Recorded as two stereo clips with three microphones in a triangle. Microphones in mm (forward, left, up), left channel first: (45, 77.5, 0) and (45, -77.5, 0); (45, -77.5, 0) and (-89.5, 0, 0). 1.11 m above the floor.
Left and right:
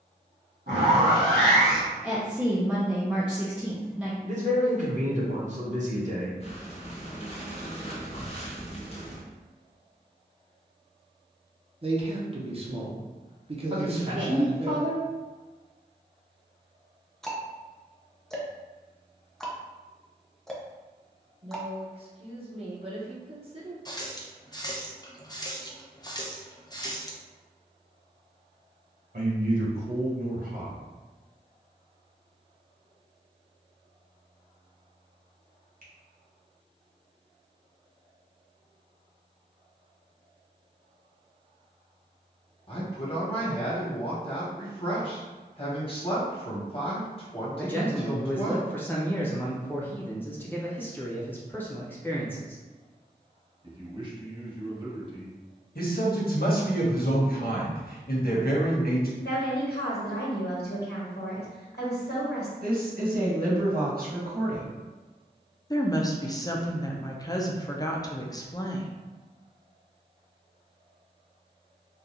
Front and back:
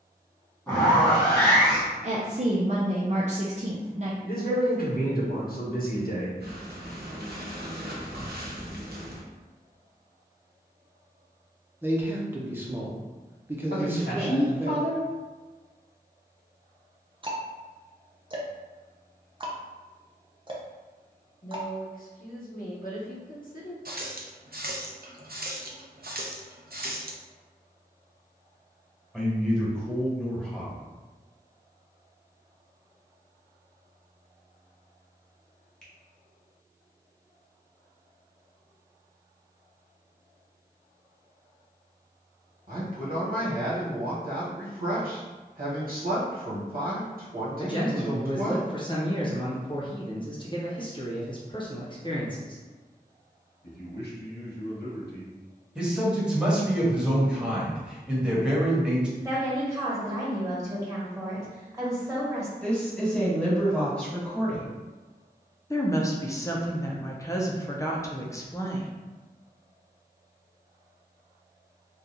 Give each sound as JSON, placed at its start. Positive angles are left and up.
{"t": 0.7, "sound": "a zipper", "azimuth_deg": -100, "distance_m": 1.7}
{"t": 2.0, "sound": "a woman speaking", "azimuth_deg": -170, "distance_m": 0.5}
{"t": 4.2, "sound": "a man speaking", "azimuth_deg": -50, "distance_m": 1.3}
{"t": 6.4, "sound": "breathing", "azimuth_deg": 140, "distance_m": 0.8}
{"t": 11.8, "sound": "a man speaking", "azimuth_deg": -135, "distance_m": 0.8}
{"t": 13.7, "sound": "a woman speaking", "azimuth_deg": -45, "distance_m": 1.9}
{"t": 17.2, "sound": "ticking", "azimuth_deg": 175, "distance_m": 0.6}
{"t": 21.4, "sound": "a woman speaking", "azimuth_deg": -40, "distance_m": 1.1}
{"t": 23.9, "sound": "a running tap", "azimuth_deg": 150, "distance_m": 0.5}
{"t": 29.1, "sound": "a man speaking", "azimuth_deg": -115, "distance_m": 1.2}
{"t": 35.8, "sound": "a finger snap", "azimuth_deg": -115, "distance_m": 0.9}
{"t": 42.7, "sound": "a man speaking", "azimuth_deg": 140, "distance_m": 1.4}
{"t": 47.6, "sound": "a man speaking", "azimuth_deg": 15, "distance_m": 0.9}
{"t": 53.6, "sound": "a man speaking", "azimuth_deg": -30, "distance_m": 1.3}
{"t": 55.8, "sound": "a man speaking", "azimuth_deg": 65, "distance_m": 1.1}
{"t": 59.2, "sound": "a woman speaking", "azimuth_deg": 80, "distance_m": 1.3}
{"t": 62.6, "sound": "a woman speaking", "azimuth_deg": -115, "distance_m": 1.4}
{"t": 65.7, "sound": "a woman speaking", "azimuth_deg": 30, "distance_m": 0.5}